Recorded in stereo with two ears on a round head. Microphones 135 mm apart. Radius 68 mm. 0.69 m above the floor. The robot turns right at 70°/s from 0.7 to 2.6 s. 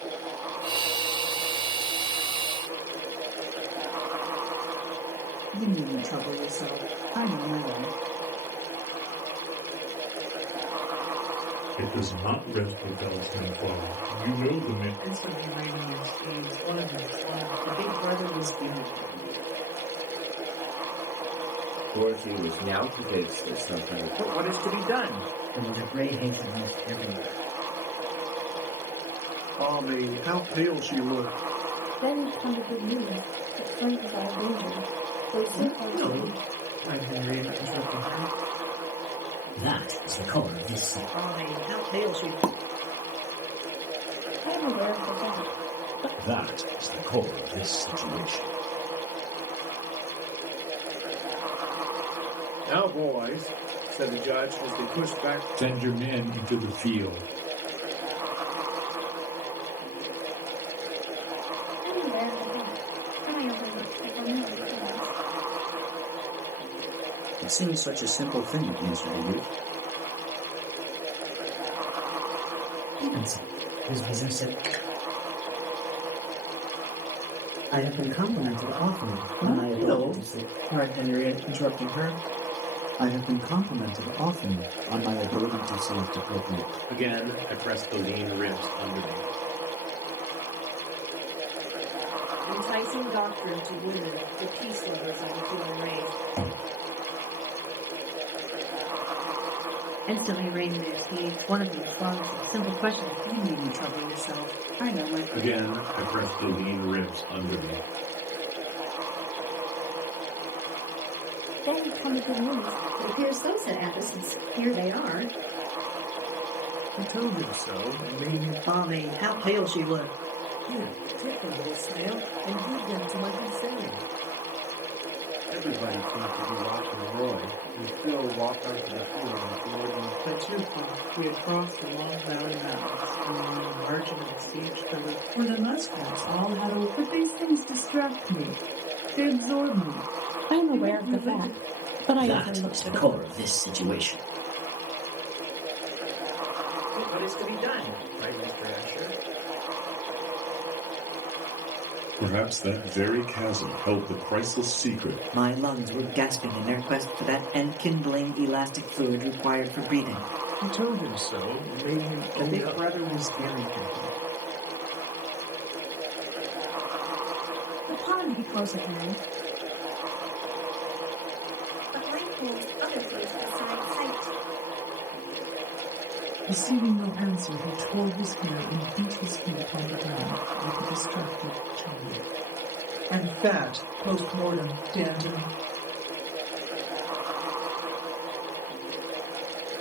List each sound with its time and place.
5.5 s a woman speaking: 25° right (ahead or behind), 0.9 m
11.8 s a man speaking: 70° left (ahead or behind), 1.4 m
15.0 s a woman speaking: 50° left (ahead or behind), 1.5 m
17.6 s a woman speaking: 45° right (ahead or behind), 1.5 m
21.9 s a man speaking: 65° right (ahead or behind), 1.6 m
24.2 s a man speaking: 15° right (ahead or behind), 0.7 m
25.5 s a man speaking: 10° right (ahead or behind), 1.1 m
29.6 s a man speaking: 25° right (ahead or behind), 0.8 m
32.0 s a woman speaking: 35° left (ahead or behind), 0.8 m
35.5 s a woman speaking: 65° right (ahead or behind), 2 m
39.6 s a man speaking: 60° left (ahead or behind), 1.6 m
41.1 s a man speaking: 45° right (ahead or behind), 1.1 m
42.4 s a pop: 10° right (ahead or behind), 0.5 m
44.5 s a woman speaking: 35° left (ahead or behind), 0.7 m
46.2 s a man speaking: 25° right (ahead or behind), 0.8 m
52.7 s a man speaking: 60° right (ahead or behind), 1.0 m
55.6 s a man speaking: 45° right (ahead or behind), 1.1 m
61.8 s a woman speaking: 65° left (ahead or behind), 1.3 m
67.4 s a man speaking: 20° right (ahead or behind), 0.6 m
73.0 s a man speaking: 65° right (ahead or behind), 1.9 m
74.6 s cutlery clinking: 40° right (ahead or behind), 0.9 m
77.7 s a man speaking: 70° right (ahead or behind), 1.6 m
79.4 s a woman speaking: 25° left (ahead or behind), 1.1 m
83.0 s a man speaking: 25° right (ahead or behind), 0.6 m
86.9 s a man speaking: 55° right (ahead or behind), 1.0 m
92.5 s a woman speaking: 60° right (ahead or behind), 1.6 m
96.4 s knocking: 20° right (ahead or behind), 0.9 m
100.1 s a woman speaking: 10° right (ahead or behind), 0.7 m
103.2 s a woman speaking: centre (ahead or behind), 1.1 m
105.3 s a man speaking: 45° left (ahead or behind), 1.5 m
111.7 s a woman speaking: 35° left (ahead or behind), 0.6 m
113.0 s a woman speaking: 60° right (ahead or behind), 1.2 m
117.0 s a man speaking: 15° right (ahead or behind), 0.6 m
118.7 s a man speaking: 45° right (ahead or behind), 0.8 m
120.7 s a man speaking: 15° right (ahead or behind), 0.8 m
125.5 s a man speaking: 15° right (ahead or behind), 0.9 m
130.2 s a woman speaking: 40° left (ahead or behind), 1.3 m
135.3 s a woman speaking: 50° right (ahead or behind), 2 m
137.0 s a woman speaking: 15° right (ahead or behind), 0.7 m
140.5 s a woman speaking: 35° right (ahead or behind), 0.5 m
142.2 s a man speaking: 50° right (ahead or behind), 1.2 m
146.9 s a man speaking: 55° right (ahead or behind), 1.9 m
152.2 s a man speaking: 45° right (ahead or behind), 0.9 m
155.3 s a man speaking: 55° right (ahead or behind), 0.9 m
160.6 s a man speaking: 35° right (ahead or behind), 0.9 m
162.4 s a woman speaking: 40° right (ahead or behind), 1.1 m
167.9 s a woman speaking: 55° right (ahead or behind), 2.5 m
171.9 s a woman speaking: 65° right (ahead or behind), 1.8 m
176.5 s a woman speaking: 55° right (ahead or behind), 2 m
183.1 s a woman speaking: 30° right (ahead or behind), 1.1 m